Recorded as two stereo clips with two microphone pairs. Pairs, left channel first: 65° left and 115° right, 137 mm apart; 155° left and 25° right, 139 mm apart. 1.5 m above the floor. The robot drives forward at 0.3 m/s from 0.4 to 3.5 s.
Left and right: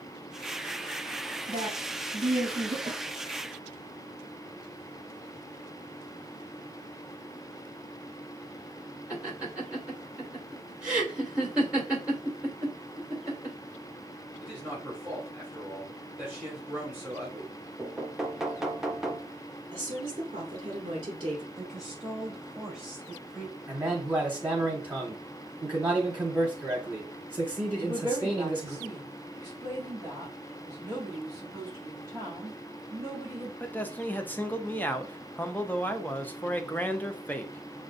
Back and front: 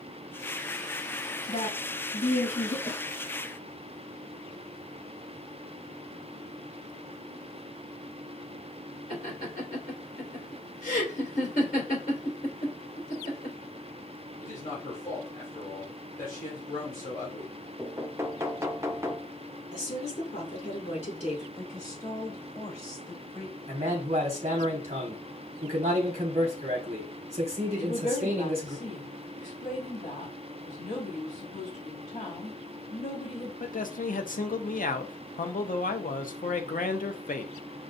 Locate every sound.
1.5 s a woman speaking: 165° right, 1.7 m; by 2.8 s 170° right, 2 m
2.9 s a snare drum: 170° right, 3 m
9.1 s laughter: 160° left, 2.5 m
14.4 s a man speaking: 170° left, 2.5 m
17.8 s knocking: 30° right, 0.5 m
19.7 s a woman speaking: 165° right, 2 m
21.6 s a woman speaking: 160° left, 3 m
23.7 s a man speaking: 40° right, 0.8 m
27.8 s a woman speaking: straight behind, 2 m
33.6 s a man speaking: 145° left, 0.6 m